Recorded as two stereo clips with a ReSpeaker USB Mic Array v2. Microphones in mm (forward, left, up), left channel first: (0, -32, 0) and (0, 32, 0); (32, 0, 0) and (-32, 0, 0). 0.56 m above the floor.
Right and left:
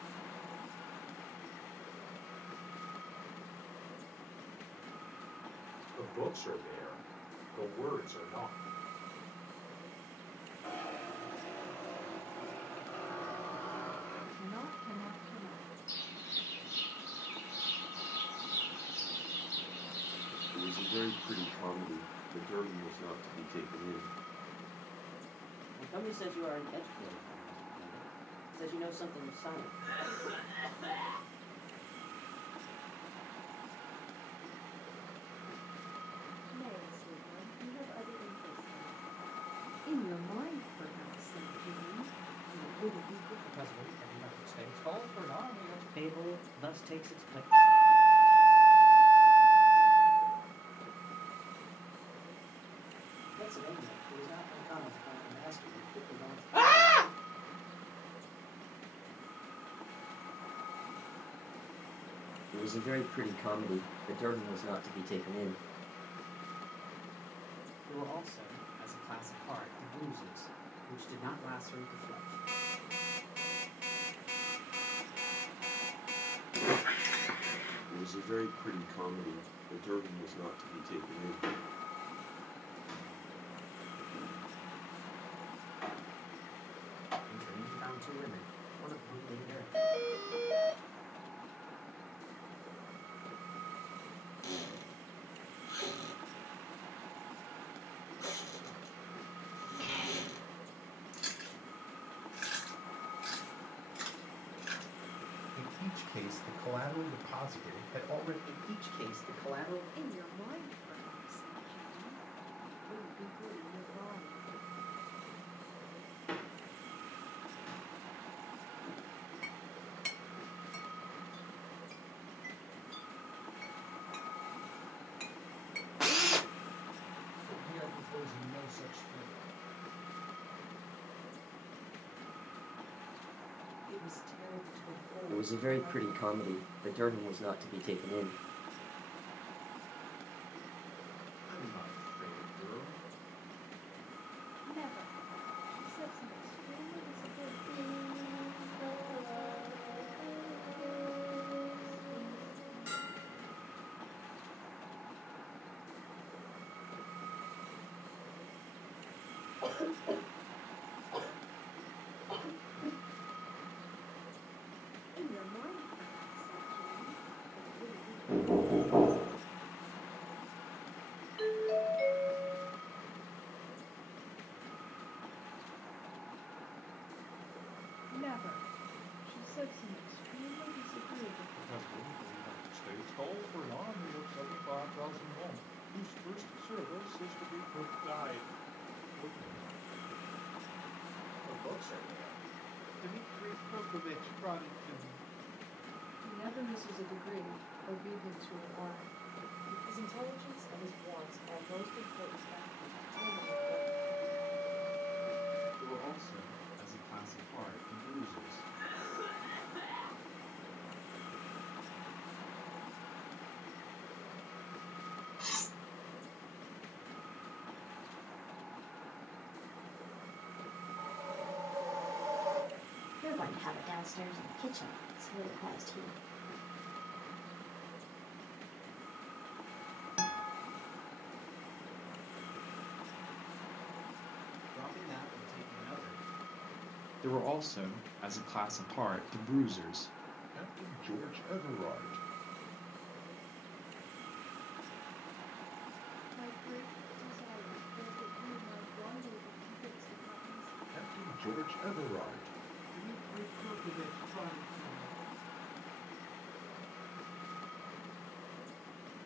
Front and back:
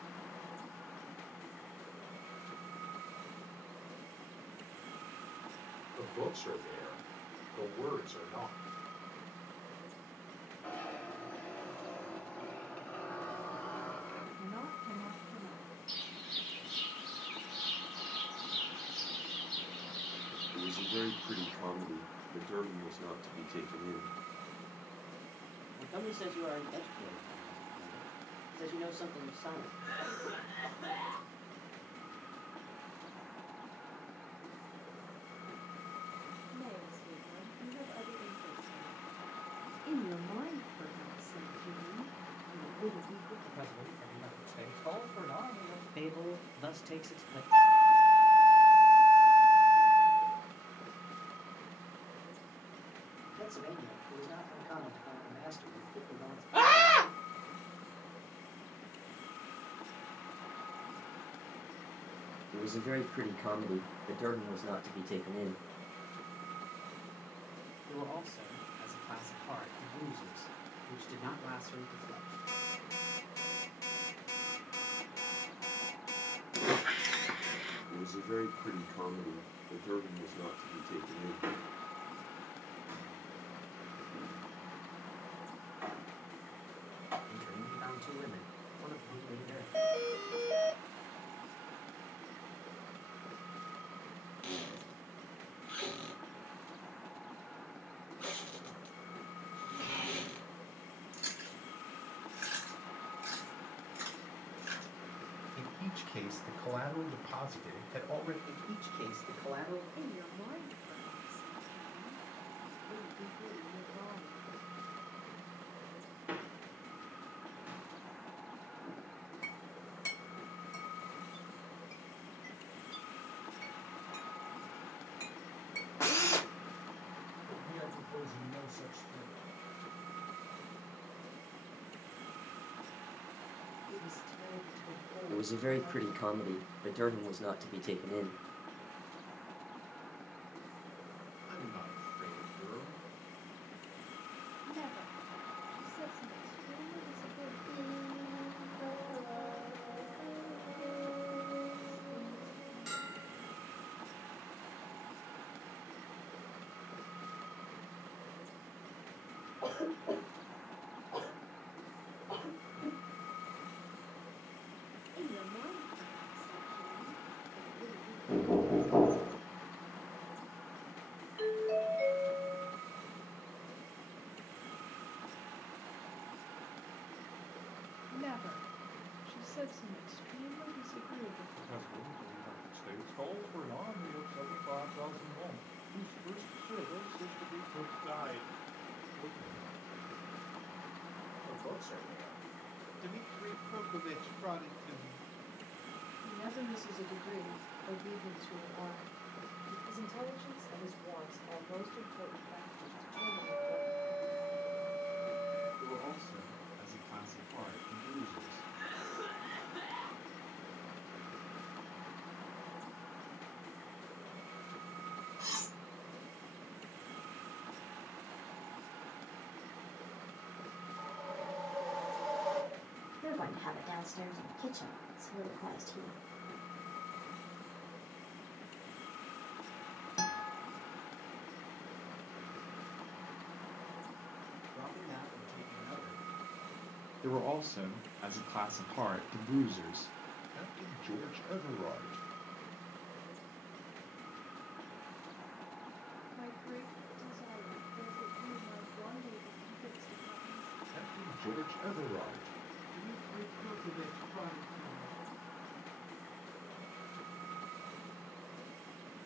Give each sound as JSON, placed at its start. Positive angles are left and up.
{"t": 6.0, "sound": "a man speaking", "azimuth_deg": -75, "distance_m": 1.5}
{"t": 10.6, "sound": "a zipper", "azimuth_deg": -50, "distance_m": 0.7}
{"t": 14.3, "sound": "a woman speaking", "azimuth_deg": -165, "distance_m": 1.0}
{"t": 15.9, "sound": "a bird", "azimuth_deg": -80, "distance_m": 1.8}
{"t": 20.5, "sound": "a man speaking", "azimuth_deg": -115, "distance_m": 0.7}
{"t": 25.8, "sound": "a man speaking", "azimuth_deg": -120, "distance_m": 0.9}
{"t": 29.8, "sound": "a cough", "azimuth_deg": 30, "distance_m": 1.0}
{"t": 36.5, "sound": "a woman speaking", "azimuth_deg": 145, "distance_m": 0.8}
{"t": 39.9, "sound": "a woman speaking", "azimuth_deg": -60, "distance_m": 1.9}
{"t": 43.4, "sound": "a man speaking", "azimuth_deg": 25, "distance_m": 1.1}
{"t": 46.0, "sound": "a man speaking", "azimuth_deg": 90, "distance_m": 0.6}
{"t": 47.5, "sound": "a flute", "azimuth_deg": 160, "distance_m": 0.6}
{"t": 53.3, "sound": "a man speaking", "azimuth_deg": 80, "distance_m": 1.5}
{"t": 56.5, "sound": "a scream", "azimuth_deg": -60, "distance_m": 1.7}
{"t": 62.5, "sound": "a man speaking", "azimuth_deg": -145, "distance_m": 0.7}
{"t": 67.9, "sound": "a man speaking", "azimuth_deg": -55, "distance_m": 1.1}
{"t": 72.5, "sound": "an alarm clock", "azimuth_deg": 20, "distance_m": 1.2}
{"t": 76.5, "sound": "a squeak", "azimuth_deg": -95, "distance_m": 0.6}
{"t": 77.9, "sound": "a man speaking", "azimuth_deg": 10, "distance_m": 0.8}
{"t": 81.4, "sound": "a man speaking", "azimuth_deg": -165, "distance_m": 0.7}
{"t": 87.3, "sound": "a man speaking", "azimuth_deg": -120, "distance_m": 1.3}
{"t": 89.7, "sound": "a doorbell", "azimuth_deg": 140, "distance_m": 1.3}
{"t": 94.4, "sound": "a squeak", "azimuth_deg": -70, "distance_m": 0.9}
{"t": 99.8, "sound": "whispering", "azimuth_deg": 10, "distance_m": 2.0}
{"t": 101.1, "sound": "chewing", "azimuth_deg": 165, "distance_m": 1.5}
{"t": 105.6, "sound": "a man speaking", "azimuth_deg": 75, "distance_m": 1.6}
{"t": 108.5, "sound": "a man speaking", "azimuth_deg": -145, "distance_m": 1.1}
{"t": 110.0, "sound": "a woman speaking", "azimuth_deg": 170, "distance_m": 0.8}
{"t": 116.3, "sound": "a man speaking", "azimuth_deg": -145, "distance_m": 0.7}
{"t": 119.4, "sound": "a clink", "azimuth_deg": -10, "distance_m": 1.8}
{"t": 126.0, "sound": "a drill", "azimuth_deg": 10, "distance_m": 0.7}
{"t": 127.5, "sound": "a man speaking", "azimuth_deg": 0, "distance_m": 2.0}
{"t": 133.9, "sound": "a woman speaking", "azimuth_deg": 10, "distance_m": 2.0}
{"t": 135.3, "sound": "a man speaking", "azimuth_deg": 80, "distance_m": 0.6}
{"t": 141.5, "sound": "a man speaking", "azimuth_deg": -75, "distance_m": 1.0}
{"t": 144.7, "sound": "a woman speaking", "azimuth_deg": 130, "distance_m": 0.8}
{"t": 147.7, "sound": "singing", "azimuth_deg": 40, "distance_m": 1.6}
{"t": 152.9, "sound": "a bell", "azimuth_deg": 100, "distance_m": 1.1}
{"t": 159.6, "sound": "a cough", "azimuth_deg": 5, "distance_m": 2.0}
{"t": 165.2, "sound": "a woman speaking", "azimuth_deg": -150, "distance_m": 1.1}
{"t": 168.3, "sound": "knocking", "azimuth_deg": 55, "distance_m": 1.0}
{"t": 171.4, "sound": "a doorbell", "azimuth_deg": 180, "distance_m": 2.0}
{"t": 178.1, "sound": "a woman speaking", "azimuth_deg": -100, "distance_m": 0.7}
{"t": 181.6, "sound": "a man speaking", "azimuth_deg": 160, "distance_m": 0.7}
{"t": 187.7, "sound": "a man speaking", "azimuth_deg": 105, "distance_m": 1.2}
{"t": 189.4, "sound": "whispering", "azimuth_deg": 5, "distance_m": 2.5}
{"t": 191.5, "sound": "a man speaking", "azimuth_deg": 15, "distance_m": 1.6}
{"t": 193.0, "sound": "a man speaking", "azimuth_deg": -65, "distance_m": 0.6}
{"t": 196.2, "sound": "a woman speaking", "azimuth_deg": 115, "distance_m": 0.9}
{"t": 199.9, "sound": "a woman speaking", "azimuth_deg": 70, "distance_m": 1.4}
{"t": 203.1, "sound": "a flute", "azimuth_deg": 60, "distance_m": 1.0}
{"t": 205.8, "sound": "a man speaking", "azimuth_deg": -130, "distance_m": 1.2}
{"t": 208.7, "sound": "a cough", "azimuth_deg": 105, "distance_m": 1.3}
{"t": 215.4, "sound": "cutlery clinking", "azimuth_deg": -170, "distance_m": 1.4}
{"t": 221.0, "sound": "a whoosh", "azimuth_deg": 90, "distance_m": 0.7}
{"t": 223.2, "sound": "a woman speaking", "azimuth_deg": -5, "distance_m": 2.0}
{"t": 230.2, "sound": "a guitar", "azimuth_deg": 20, "distance_m": 0.6}
{"t": 234.8, "sound": "a man speaking", "azimuth_deg": 180, "distance_m": 1.1}
{"t": 237.2, "sound": "a man speaking", "azimuth_deg": -175, "distance_m": 0.7}
{"t": 240.6, "sound": "a man speaking", "azimuth_deg": 120, "distance_m": 0.7}
{"t": 246.4, "sound": "a woman speaking", "azimuth_deg": 70, "distance_m": 1.3}
{"t": 250.9, "sound": "a man speaking", "azimuth_deg": -155, "distance_m": 1.2}
{"t": 252.9, "sound": "a man speaking", "azimuth_deg": 5, "distance_m": 2.5}